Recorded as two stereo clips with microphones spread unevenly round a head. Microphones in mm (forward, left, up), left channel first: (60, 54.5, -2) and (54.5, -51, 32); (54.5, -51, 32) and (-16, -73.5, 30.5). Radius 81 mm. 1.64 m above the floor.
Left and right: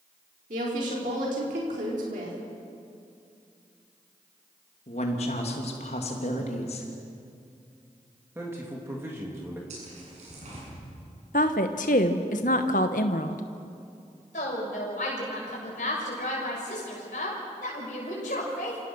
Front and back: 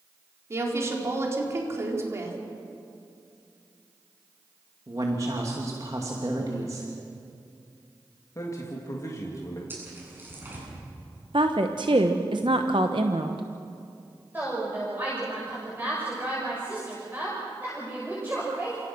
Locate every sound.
0.5 s a woman speaking: 110° right, 4.5 m
4.9 s a woman speaking: 130° left, 2.5 m
8.3 s a man speaking: 25° right, 3 m
9.7 s tearing paper: 100° right, 9 m
11.3 s a woman speaking: 135° left, 1.0 m
14.3 s a woman speaking: 120° left, 6.5 m